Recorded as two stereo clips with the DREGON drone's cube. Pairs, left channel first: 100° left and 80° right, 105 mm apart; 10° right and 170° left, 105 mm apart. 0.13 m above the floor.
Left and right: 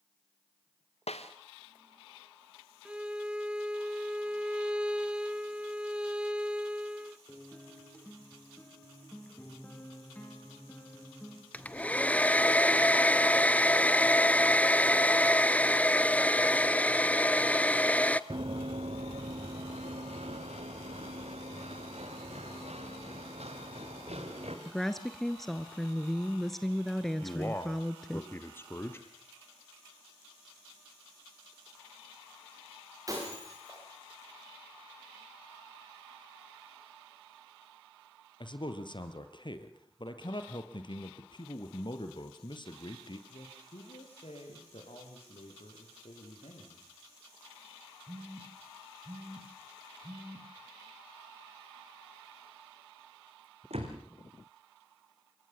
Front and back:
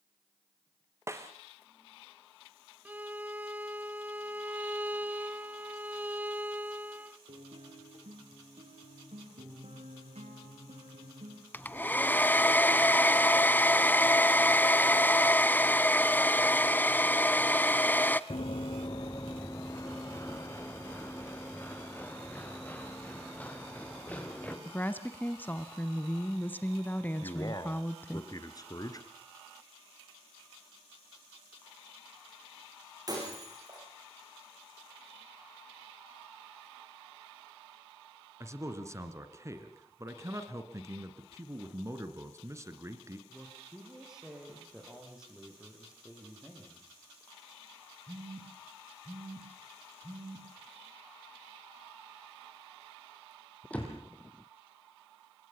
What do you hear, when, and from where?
1.1 s a snare drum: 105° left, 2 m
2.9 s a violin: 140° right, 0.6 m
7.3 s a guitar: straight behind, 5.5 m
11.5 s a hair dryer: 45° left, 0.5 m
18.3 s running footsteps: 40° right, 0.6 m; by 24.6 s 85° right, 4 m
24.6 s a woman speaking: 20° left, 1.0 m
27.2 s a man speaking: 35° left, 2 m
33.1 s breaking glass: 135° right, 8.5 m
38.4 s a man speaking: 115° left, 2 m
43.3 s a woman speaking: 85° left, 6.5 m
48.1 s a phone buzzing: 125° right, 5 m
53.7 s a door slam: 90° right, 4 m